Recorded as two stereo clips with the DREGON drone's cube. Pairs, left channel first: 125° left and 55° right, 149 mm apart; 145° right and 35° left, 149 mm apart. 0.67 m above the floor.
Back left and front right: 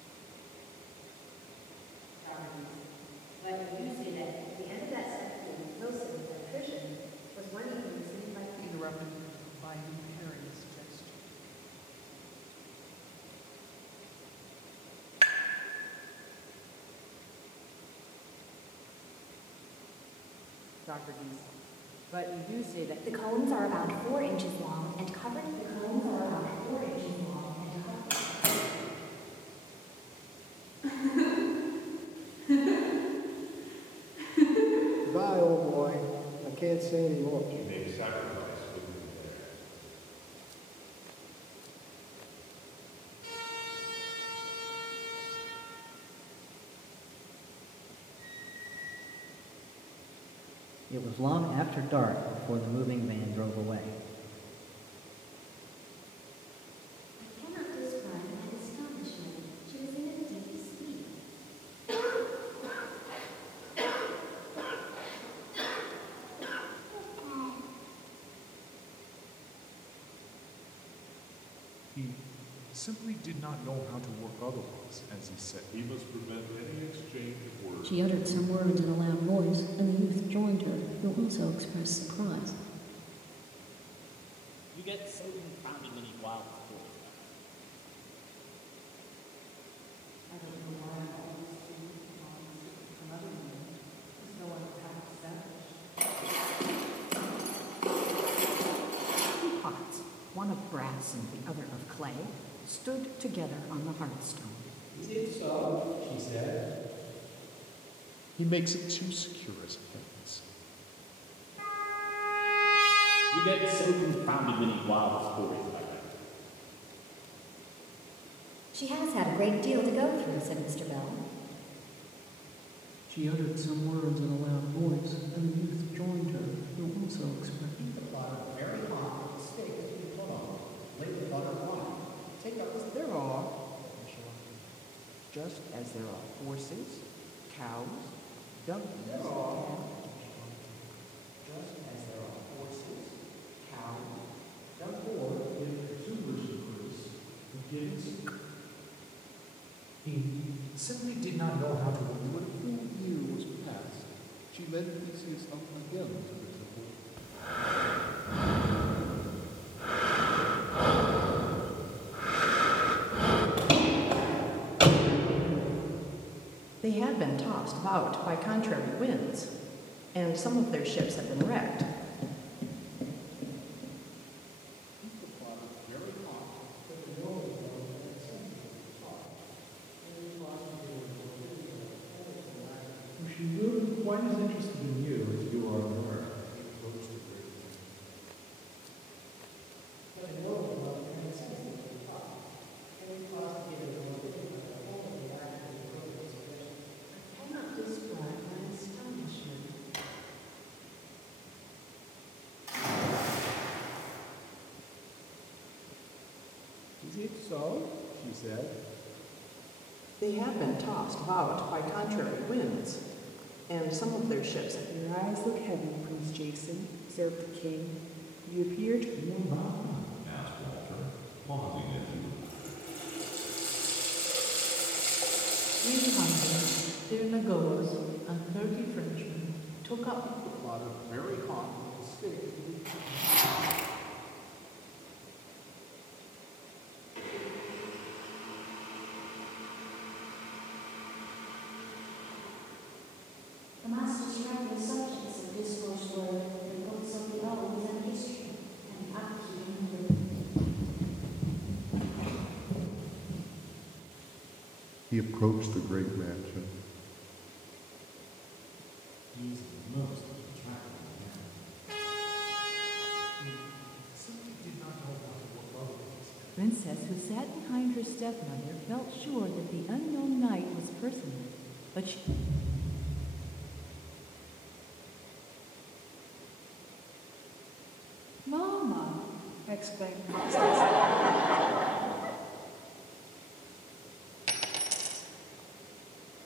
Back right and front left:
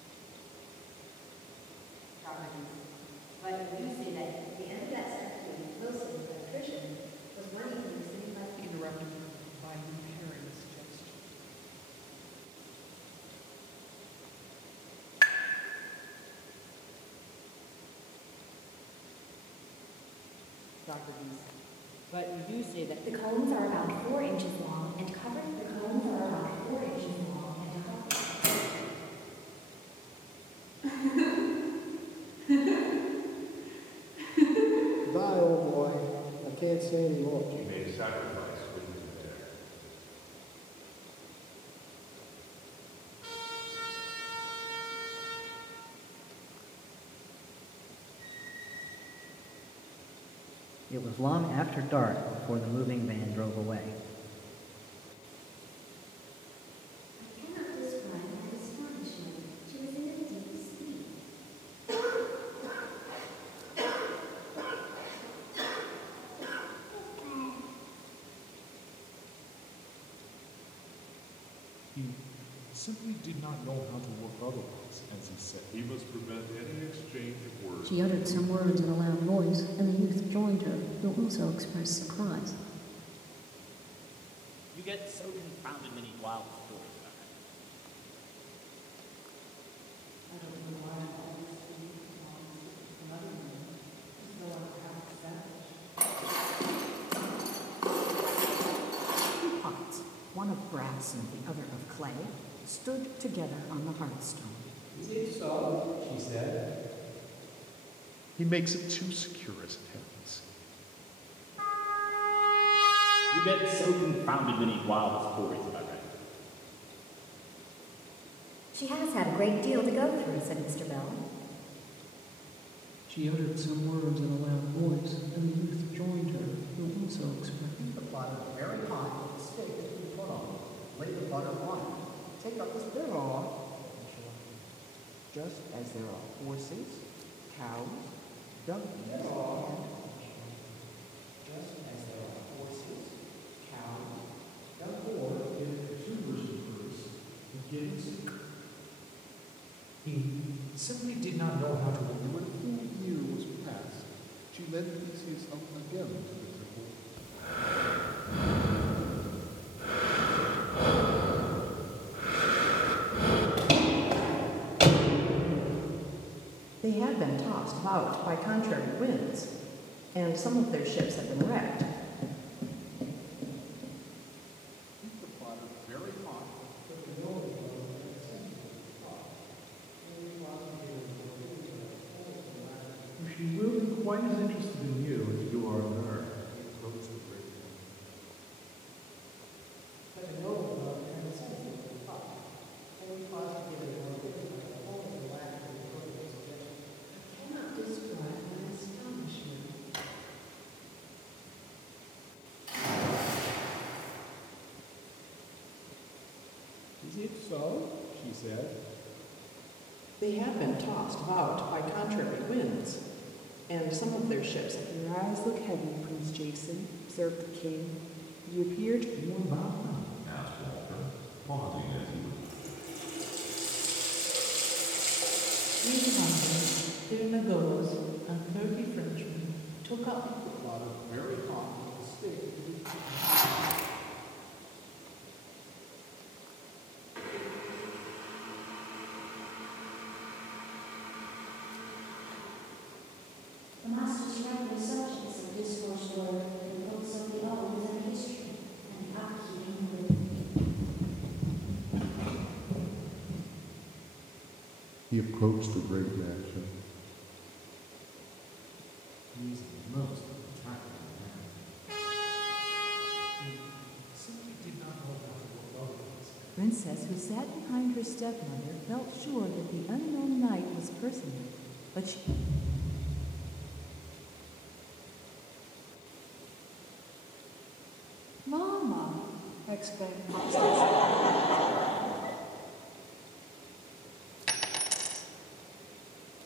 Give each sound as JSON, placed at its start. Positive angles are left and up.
{"t": 2.2, "sound": "a man speaking", "azimuth_deg": 115, "distance_m": 4.5}
{"t": 4.5, "sound": "a woman speaking", "azimuth_deg": 20, "distance_m": 2.5}
{"t": 8.6, "sound": "a woman speaking", "azimuth_deg": 60, "distance_m": 1.8}
{"t": 15.2, "sound": "tapping", "azimuth_deg": -90, "distance_m": 0.9}
{"t": 20.9, "sound": "a man speaking", "azimuth_deg": -120, "distance_m": 0.9}
{"t": 23.1, "sound": "a woman speaking", "azimuth_deg": 35, "distance_m": 1.8}
{"t": 25.6, "sound": "a woman speaking", "azimuth_deg": 20, "distance_m": 4.0}
{"t": 28.1, "sound": "a door slam", "azimuth_deg": 45, "distance_m": 3.0}
{"t": 30.8, "sound": "a giggle", "azimuth_deg": 50, "distance_m": 4.0}
{"t": 35.0, "sound": "a man speaking", "azimuth_deg": -110, "distance_m": 1.3}
{"t": 37.5, "sound": "a man speaking", "azimuth_deg": 85, "distance_m": 3.0}
{"t": 43.2, "sound": "a trumpet", "azimuth_deg": 120, "distance_m": 4.0}
{"t": 48.2, "sound": "a squeak", "azimuth_deg": 75, "distance_m": 4.0}
{"t": 50.9, "sound": "a man speaking", "azimuth_deg": -75, "distance_m": 0.6}
{"t": 57.2, "sound": "a woman speaking", "azimuth_deg": 40, "distance_m": 4.5}
{"t": 61.9, "sound": "a cough", "azimuth_deg": 60, "distance_m": 0.7}
{"t": 66.9, "sound": "a child speaking", "azimuth_deg": -110, "distance_m": 1.4}
{"t": 72.0, "sound": "a man speaking", "azimuth_deg": -150, "distance_m": 0.7}
{"t": 75.7, "sound": "a man speaking", "azimuth_deg": -50, "distance_m": 1.1}
{"t": 77.8, "sound": "a woman speaking", "azimuth_deg": -25, "distance_m": 0.8}
{"t": 84.7, "sound": "a man speaking", "azimuth_deg": 120, "distance_m": 0.7}
{"t": 90.3, "sound": "a woman speaking", "azimuth_deg": 45, "distance_m": 1.7}
{"t": 96.0, "sound": "dishes clattering", "azimuth_deg": -25, "distance_m": 1.8}
{"t": 99.4, "sound": "a woman speaking", "azimuth_deg": 15, "distance_m": 0.8}
{"t": 104.9, "sound": "a man speaking", "azimuth_deg": 95, "distance_m": 4.0}
{"t": 108.4, "sound": "a man speaking", "azimuth_deg": 135, "distance_m": 0.5}
{"t": 111.6, "sound": "a trumpet", "azimuth_deg": 90, "distance_m": 3.0}
{"t": 113.3, "sound": "a man speaking", "azimuth_deg": 135, "distance_m": 1.0}
{"t": 118.7, "sound": "a woman speaking", "azimuth_deg": -75, "distance_m": 1.4}
{"t": 123.1, "sound": "a woman speaking", "azimuth_deg": 10, "distance_m": 1.1}
{"t": 127.8, "sound": "a man speaking", "azimuth_deg": 105, "distance_m": 3.0}
{"t": 132.9, "sound": "a woman speaking", "azimuth_deg": 35, "distance_m": 0.8}
{"t": 139.1, "sound": "a woman speaking", "azimuth_deg": 20, "distance_m": 3.5}
{"t": 145.1, "sound": "a man speaking", "azimuth_deg": 60, "distance_m": 2.0}
{"t": 148.3, "sound": "a whoosh", "azimuth_deg": 45, "distance_m": 0.7}
{"t": 150.1, "sound": "a man speaking", "azimuth_deg": 5, "distance_m": 2.5}
{"t": 152.2, "sound": "a man speaking", "azimuth_deg": 85, "distance_m": 1.1}
{"t": 157.2, "sound": "breathing", "azimuth_deg": -150, "distance_m": 1.2}
{"t": 163.6, "sound": "a door slam", "azimuth_deg": -5, "distance_m": 2.5}
{"t": 166.8, "sound": "a woman speaking", "azimuth_deg": 35, "distance_m": 0.9}
{"t": 171.0, "sound": "footsteps", "azimuth_deg": -60, "distance_m": 0.8}
{"t": 175.0, "sound": "a man speaking", "azimuth_deg": 120, "distance_m": 1.4}
{"t": 176.9, "sound": "a man speaking", "azimuth_deg": 35, "distance_m": 3.0}
{"t": 183.2, "sound": "a man speaking", "azimuth_deg": -45, "distance_m": 1.7}
{"t": 186.5, "sound": "a man speaking", "azimuth_deg": 100, "distance_m": 1.7}
{"t": 190.2, "sound": "a man speaking", "azimuth_deg": 100, "distance_m": 4.5}
{"t": 197.1, "sound": "a woman speaking", "azimuth_deg": 10, "distance_m": 3.5}
{"t": 199.9, "sound": "a drawer", "azimuth_deg": 85, "distance_m": 1.3}
{"t": 202.7, "sound": "a splash", "azimuth_deg": 15, "distance_m": 3.5}
{"t": 207.0, "sound": "a man speaking", "azimuth_deg": -165, "distance_m": 0.7}
{"t": 210.2, "sound": "a woman speaking", "azimuth_deg": -170, "distance_m": 1.0}
{"t": 214.9, "sound": "a woman speaking", "azimuth_deg": -55, "distance_m": 0.9}
{"t": 219.2, "sound": "a man speaking", "azimuth_deg": 155, "distance_m": 1.6}
{"t": 222.4, "sound": "a running tap", "azimuth_deg": 45, "distance_m": 2.0}
{"t": 225.8, "sound": "a woman speaking", "azimuth_deg": 45, "distance_m": 2.5}
{"t": 230.2, "sound": "a man speaking", "azimuth_deg": 30, "distance_m": 1.2}
{"t": 232.8, "sound": "a zipper", "azimuth_deg": -30, "distance_m": 1.7}
{"t": 237.2, "sound": "a blender", "azimuth_deg": 110, "distance_m": 1.6}
{"t": 243.8, "sound": "a woman speaking", "azimuth_deg": 15, "distance_m": 2.5}
{"t": 250.1, "sound": "running footsteps", "azimuth_deg": 60, "distance_m": 0.8}
{"t": 255.1, "sound": "a man speaking", "azimuth_deg": 20, "distance_m": 0.5}
{"t": 259.3, "sound": "a man speaking", "azimuth_deg": 145, "distance_m": 1.9}
{"t": 261.9, "sound": "a trumpet", "azimuth_deg": 35, "distance_m": 3.0}
{"t": 263.4, "sound": "a man speaking", "azimuth_deg": 50, "distance_m": 2.5}
{"t": 266.6, "sound": "a woman speaking", "azimuth_deg": 180, "distance_m": 0.7}
{"t": 272.3, "sound": "a thud", "azimuth_deg": -55, "distance_m": 1.0}
{"t": 278.5, "sound": "a woman speaking", "azimuth_deg": -15, "distance_m": 1.3}
{"t": 280.3, "sound": "laughter", "azimuth_deg": -130, "distance_m": 0.7}
{"t": 284.5, "sound": "a dropped coin", "azimuth_deg": -60, "distance_m": 0.7}